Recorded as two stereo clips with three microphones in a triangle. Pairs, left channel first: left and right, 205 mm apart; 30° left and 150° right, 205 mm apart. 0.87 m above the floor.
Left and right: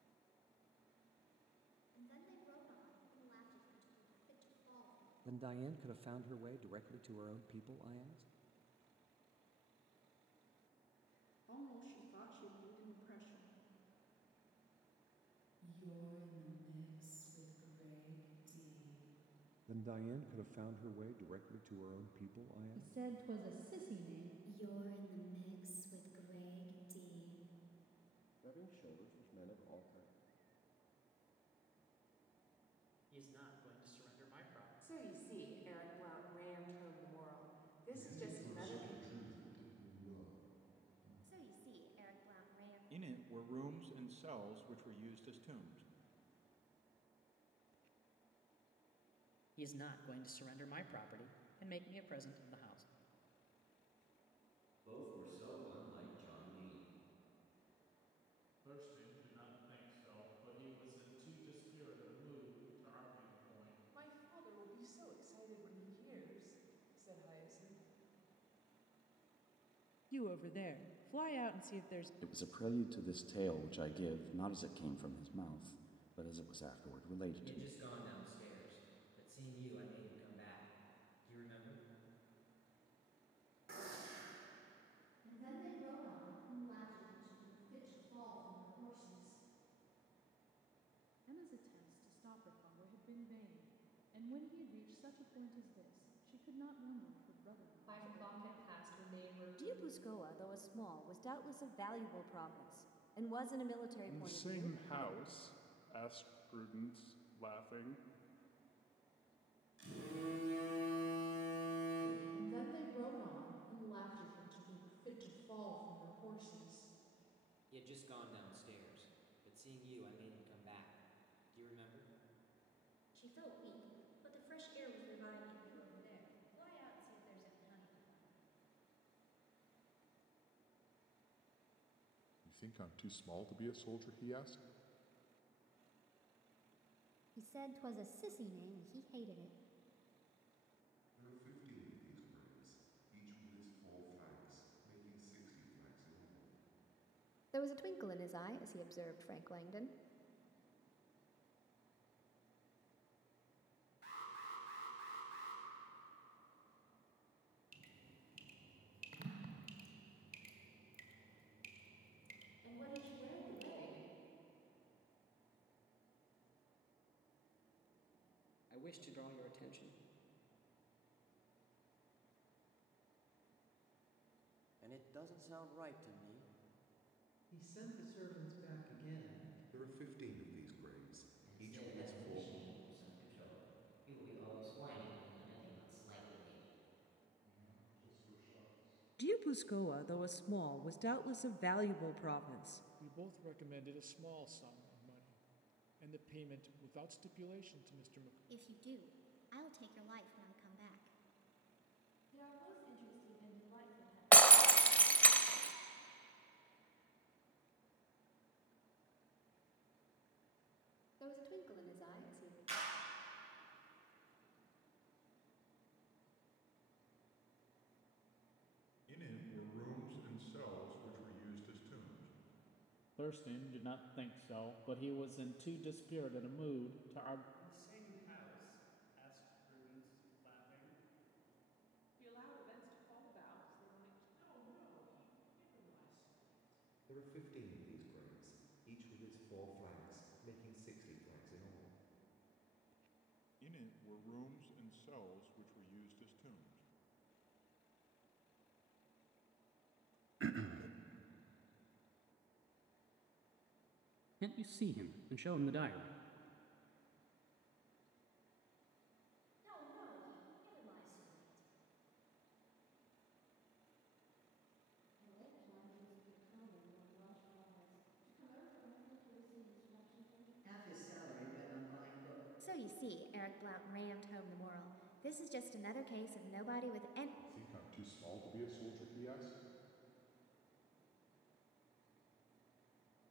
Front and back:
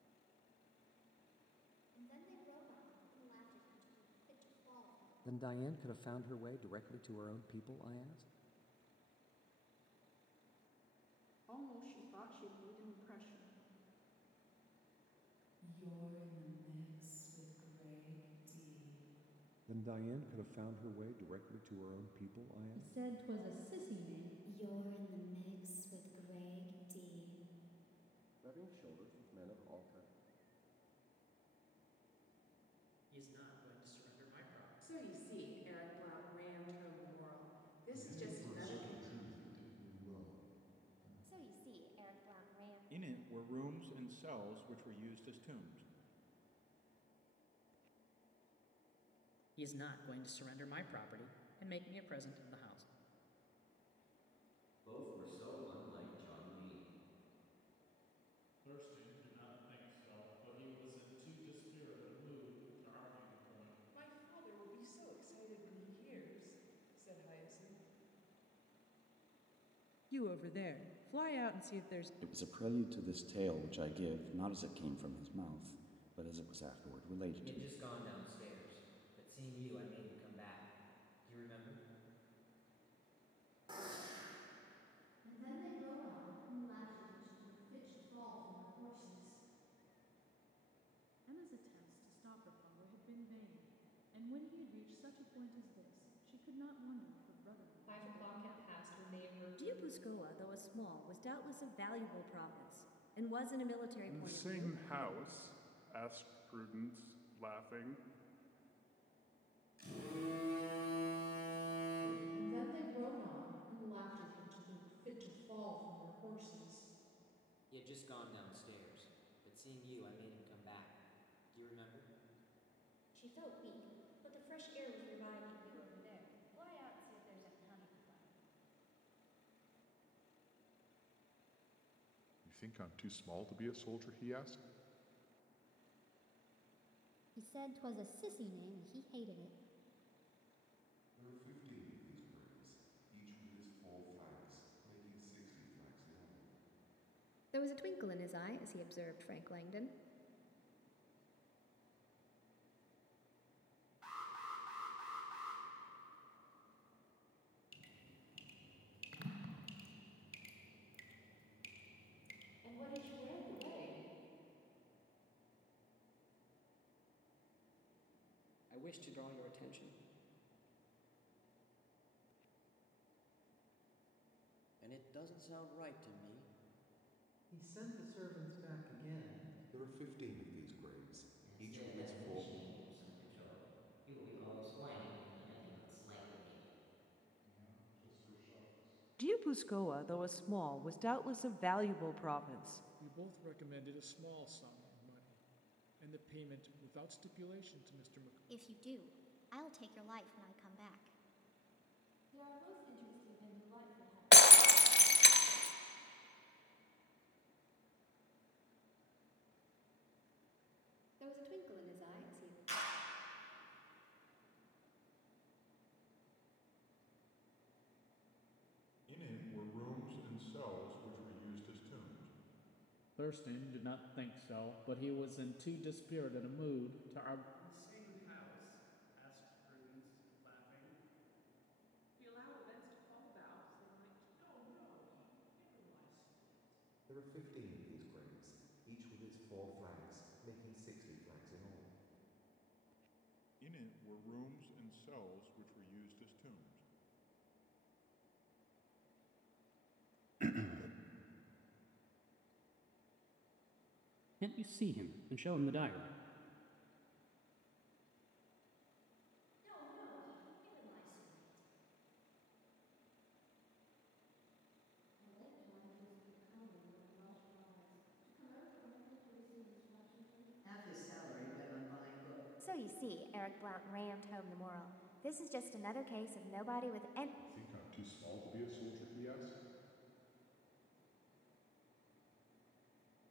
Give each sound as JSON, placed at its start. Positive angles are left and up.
{"t": 1.9, "sound": "a woman speaking", "azimuth_deg": 75, "distance_m": 3.5}
{"t": 5.2, "sound": "a man speaking", "azimuth_deg": -35, "distance_m": 0.5}
{"t": 11.5, "sound": "a woman speaking", "azimuth_deg": 115, "distance_m": 1.9}
{"t": 15.6, "sound": "a woman speaking", "azimuth_deg": -70, "distance_m": 7.0}
{"t": 19.7, "sound": "a man speaking", "azimuth_deg": -120, "distance_m": 0.6}
{"t": 22.8, "sound": "a woman speaking", "azimuth_deg": -130, "distance_m": 1.4}
{"t": 24.4, "sound": "a woman speaking", "azimuth_deg": 85, "distance_m": 3.0}
{"t": 28.4, "sound": "a man speaking", "azimuth_deg": 140, "distance_m": 1.1}
{"t": 33.1, "sound": "a man speaking", "azimuth_deg": -175, "distance_m": 3.5}
{"t": 34.8, "sound": "a woman speaking", "azimuth_deg": 10, "distance_m": 3.0}
{"t": 37.9, "sound": "a man speaking", "azimuth_deg": -80, "distance_m": 6.0}
{"t": 41.2, "sound": "a woman speaking", "azimuth_deg": -90, "distance_m": 1.9}
{"t": 42.9, "sound": "a man speaking", "azimuth_deg": -130, "distance_m": 1.1}
{"t": 49.6, "sound": "a man speaking", "azimuth_deg": 50, "distance_m": 1.0}
{"t": 54.9, "sound": "a man speaking", "azimuth_deg": -35, "distance_m": 9.5}
{"t": 58.6, "sound": "a man speaking", "azimuth_deg": -20, "distance_m": 9.0}
{"t": 63.9, "sound": "a woman speaking", "azimuth_deg": -20, "distance_m": 3.5}
{"t": 70.1, "sound": "a woman speaking", "azimuth_deg": 50, "distance_m": 0.6}
{"t": 72.2, "sound": "a man speaking", "azimuth_deg": 155, "distance_m": 1.0}
{"t": 77.4, "sound": "a man speaking", "azimuth_deg": 110, "distance_m": 3.0}
{"t": 83.7, "sound": "a gunshot", "azimuth_deg": -85, "distance_m": 3.5}
{"t": 85.2, "sound": "a woman speaking", "azimuth_deg": -140, "distance_m": 7.5}
{"t": 91.3, "sound": "a woman speaking", "azimuth_deg": -135, "distance_m": 1.2}
{"t": 97.9, "sound": "a woman speaking", "azimuth_deg": -20, "distance_m": 4.5}
{"t": 99.6, "sound": "a woman speaking", "azimuth_deg": 20, "distance_m": 1.2}
{"t": 104.1, "sound": "a man speaking", "azimuth_deg": 135, "distance_m": 1.0}
{"t": 109.8, "sound": "a phone buzzing", "azimuth_deg": -110, "distance_m": 7.5}
{"t": 112.3, "sound": "a woman speaking", "azimuth_deg": 155, "distance_m": 3.0}
{"t": 117.7, "sound": "a man speaking", "azimuth_deg": -35, "distance_m": 2.5}
{"t": 123.2, "sound": "a woman speaking", "azimuth_deg": 80, "distance_m": 3.5}
{"t": 125.6, "sound": "a woman speaking", "azimuth_deg": 130, "distance_m": 3.5}
{"t": 132.4, "sound": "a man speaking", "azimuth_deg": 105, "distance_m": 0.6}
{"t": 137.4, "sound": "a woman speaking", "azimuth_deg": -135, "distance_m": 0.9}
{"t": 141.2, "sound": "a man speaking", "azimuth_deg": -90, "distance_m": 5.5}
{"t": 147.5, "sound": "a woman speaking", "azimuth_deg": 20, "distance_m": 0.8}
{"t": 154.0, "sound": "an alarm", "azimuth_deg": 125, "distance_m": 7.0}
{"t": 157.7, "sound": "dripping", "azimuth_deg": -140, "distance_m": 1.9}
{"t": 162.6, "sound": "a woman speaking", "azimuth_deg": 90, "distance_m": 4.0}
{"t": 168.7, "sound": "a man speaking", "azimuth_deg": 65, "distance_m": 1.3}
{"t": 174.8, "sound": "a man speaking", "azimuth_deg": -15, "distance_m": 1.4}
{"t": 177.5, "sound": "a woman speaking", "azimuth_deg": 130, "distance_m": 3.0}
{"t": 179.7, "sound": "a man speaking", "azimuth_deg": -90, "distance_m": 2.5}
{"t": 181.4, "sound": "a man speaking", "azimuth_deg": -125, "distance_m": 8.0}
{"t": 187.4, "sound": "a man speaking", "azimuth_deg": -55, "distance_m": 6.0}
{"t": 189.2, "sound": "a woman speaking", "azimuth_deg": 110, "distance_m": 0.6}
{"t": 193.0, "sound": "a man speaking", "azimuth_deg": -140, "distance_m": 0.8}
{"t": 198.5, "sound": "a woman speaking", "azimuth_deg": -60, "distance_m": 1.1}
{"t": 202.3, "sound": "a woman speaking", "azimuth_deg": 145, "distance_m": 6.0}
{"t": 204.3, "sound": "breaking glass", "azimuth_deg": 10, "distance_m": 1.0}
{"t": 211.2, "sound": "a woman speaking", "azimuth_deg": 160, "distance_m": 2.5}
{"t": 212.7, "sound": "a clap", "azimuth_deg": -30, "distance_m": 10.0}
{"t": 219.1, "sound": "a man speaking", "azimuth_deg": 90, "distance_m": 3.5}
{"t": 223.2, "sound": "a man speaking", "azimuth_deg": 40, "distance_m": 0.6}
{"t": 227.6, "sound": "a man speaking", "azimuth_deg": 50, "distance_m": 4.5}
{"t": 232.2, "sound": "a woman speaking", "azimuth_deg": 45, "distance_m": 2.5}
{"t": 234.3, "sound": "a woman speaking", "azimuth_deg": -120, "distance_m": 8.5}
{"t": 237.1, "sound": "a man speaking", "azimuth_deg": 140, "distance_m": 2.5}
{"t": 243.6, "sound": "a man speaking", "azimuth_deg": 55, "distance_m": 0.9}
{"t": 250.4, "sound": "throat clearing", "azimuth_deg": -95, "distance_m": 0.8}
{"t": 254.4, "sound": "a man speaking", "azimuth_deg": -105, "distance_m": 0.5}
{"t": 259.6, "sound": "a woman speaking", "azimuth_deg": -15, "distance_m": 4.5}
{"t": 265.2, "sound": "a woman speaking", "azimuth_deg": -40, "distance_m": 7.5}
{"t": 270.6, "sound": "a man speaking", "azimuth_deg": -40, "distance_m": 9.5}
{"t": 272.6, "sound": "a woman speaking", "azimuth_deg": 105, "distance_m": 1.2}
{"t": 277.4, "sound": "a man speaking", "azimuth_deg": 25, "distance_m": 1.9}